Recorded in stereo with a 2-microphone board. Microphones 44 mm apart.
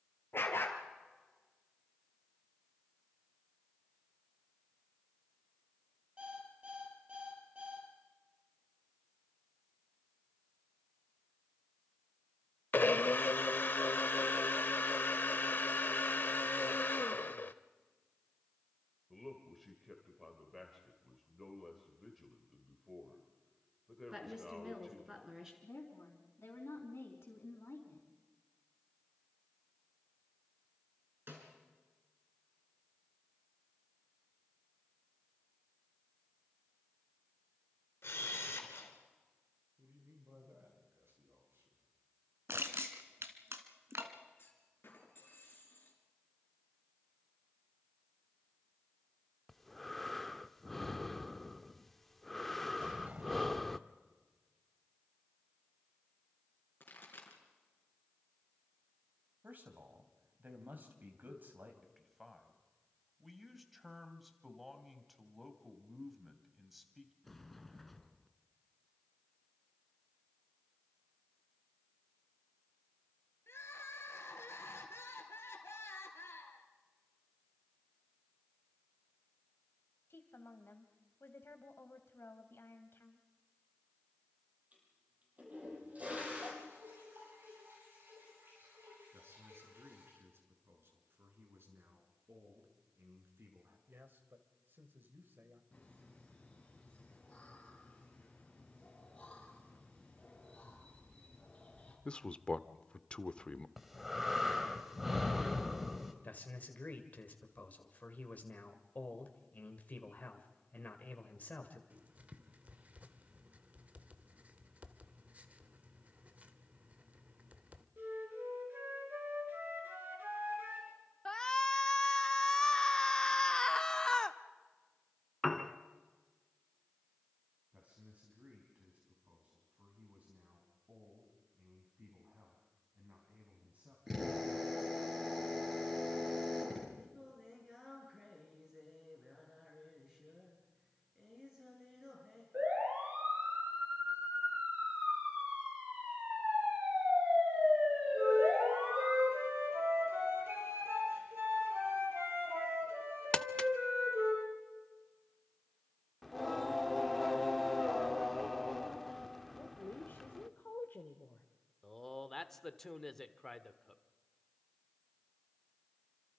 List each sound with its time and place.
0.3 s a dog barking: 65° left (ahead or behind), 2.5 m
6.2 s an alarm clock: 25° right (ahead or behind), 4.5 m
12.7 s a blender: 55° left (ahead or behind), 0.8 m
19.1 s a man speaking: centre (ahead or behind), 2.5 m
24.1 s a woman speaking: 15° right (ahead or behind), 5 m
25.6 s a woman speaking: 70° left (ahead or behind), 4 m
31.3 s a snare drum: 60° right (ahead or behind), 5 m
38.0 s a camera shutter: 80° left, 3.5 m
39.8 s a man speaking: 70° right (ahead or behind), 9.5 m
42.5 s crushing: 80° right, 1.9 m
44.4 s a clunk: 55° left (ahead or behind), 4.5 m
49.5 s breathing: 5° left (ahead or behind), 0.7 m
52.8 s a sliding door: 35° right (ahead or behind), 1.4 m
56.8 s a pop: 50° left (ahead or behind), 4.5 m
59.4 s a man speaking: 45° right (ahead or behind), 3.5 m
61.8 s a man speaking: 5° right (ahead or behind), 2.5 m
67.2 s a sliding door: 5° left (ahead or behind), 1.5 m
73.5 s crying: 80° left, 3 m
80.1 s a woman speaking: 65° left (ahead or behind), 2.5 m
84.7 s a toilet flushing: 35° right (ahead or behind), 9 m
86.6 s dripping: 75° right (ahead or behind), 10 m
89.1 s a man speaking: 65° right (ahead or behind), 5 m
93.9 s a man speaking: 60° right (ahead or behind), 2.5 m
95.7 s laughter: 20° left (ahead or behind), 6.5 m
102.0 s a man speaking: 25° left (ahead or behind), 0.9 m
103.8 s breathing: 5° right (ahead or behind), 2 m
106.2 s a man speaking: 40° left (ahead or behind), 2 m
111.9 s writing: 35° right (ahead or behind), 1.3 m
118.0 s a flute: 60° right (ahead or behind), 5 m
121.2 s a shout: 20° left (ahead or behind), 0.9 m
125.4 s a piano: 5° left (ahead or behind), 1.6 m
127.7 s a man speaking: 35° right (ahead or behind), 4 m
134.1 s a drill: centre (ahead or behind), 6.5 m
137.0 s singing: 10° right (ahead or behind), 7 m
142.5 s a siren: 45° right (ahead or behind), 8 m; by 149.1 s 20° right (ahead or behind), 10 m
148.1 s a flute: 75° right (ahead or behind), 8 m
153.3 s crumpling: 25° left (ahead or behind), 0.6 m
156.2 s singing: 5° left (ahead or behind), 0.9 m
159.6 s a woman speaking: 50° left (ahead or behind), 1.2 m
161.8 s a man speaking: 10° left (ahead or behind), 1.1 m